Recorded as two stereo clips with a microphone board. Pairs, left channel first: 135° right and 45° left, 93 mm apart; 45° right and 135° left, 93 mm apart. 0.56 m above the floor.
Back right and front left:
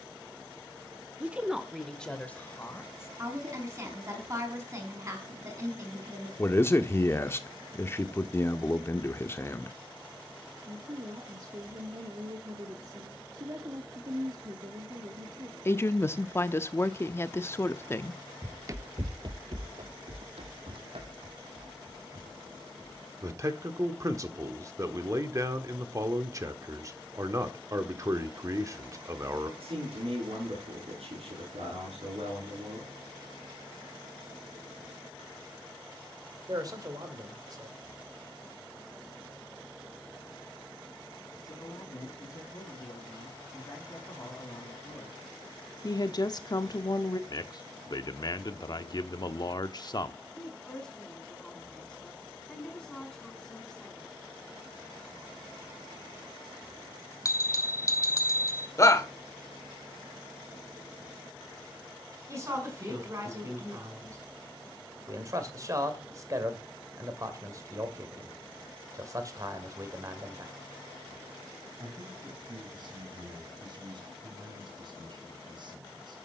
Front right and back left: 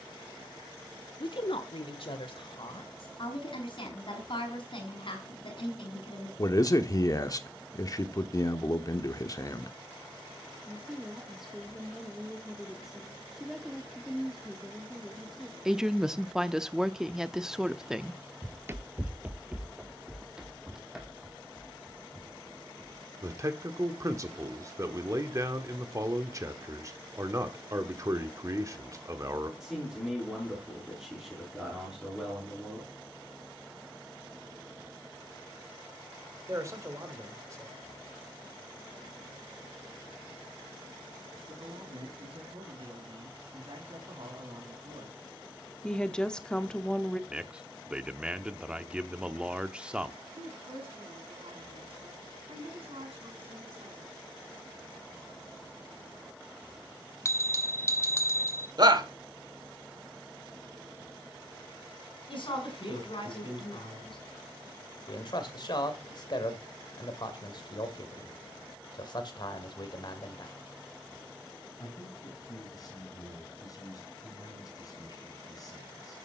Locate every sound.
1.2 s a woman speaking: 25° right, 1.3 m; by 3.1 s 75° right, 2.5 m
3.2 s a woman speaking: 15° right, 5 m
6.4 s a man speaking: 80° right, 1.1 m
10.7 s a woman speaking: 50° left, 1.2 m
15.7 s a woman speaking: 150° right, 0.6 m
18.4 s running footsteps: 100° left, 0.6 m; by 23.0 s 45° left, 3 m
23.2 s a man speaking: 90° left, 1.4 m
29.6 s a man speaking: 45° left, 8 m
36.5 s a man speaking: 85° left, 2.5 m
41.5 s a man speaking: 170° left, 4 m
45.8 s a woman speaking: 120° right, 0.9 m
47.3 s a man speaking: 150° right, 0.9 m
50.4 s a woman speaking: 140° left, 6.5 m
57.2 s a bell: 95° right, 1.7 m
58.8 s a shout: 170° left, 1.8 m
62.3 s a woman speaking: 15° right, 6 m
65.1 s a man speaking: 10° right, 1.9 m
71.8 s a man speaking: 5° left, 4.5 m